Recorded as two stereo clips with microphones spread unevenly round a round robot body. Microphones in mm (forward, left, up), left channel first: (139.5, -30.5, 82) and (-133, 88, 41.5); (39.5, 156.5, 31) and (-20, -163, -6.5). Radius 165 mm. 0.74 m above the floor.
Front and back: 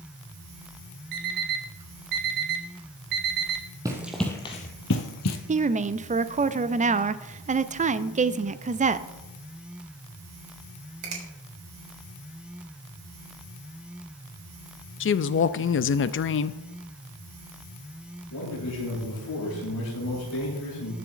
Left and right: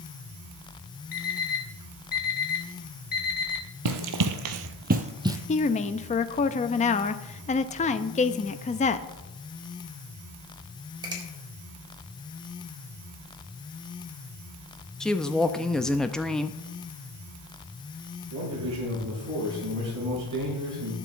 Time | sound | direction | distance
1.1 | an alarm clock | 145° left | 1.8 m
3.9 | running footsteps | 120° right | 1.1 m
5.5 | a woman speaking | 140° left | 0.6 m
11.0 | a finger snap | 175° right | 3.5 m
15.0 | a woman speaking | 20° right | 0.5 m
18.3 | a man speaking | 70° right | 7.5 m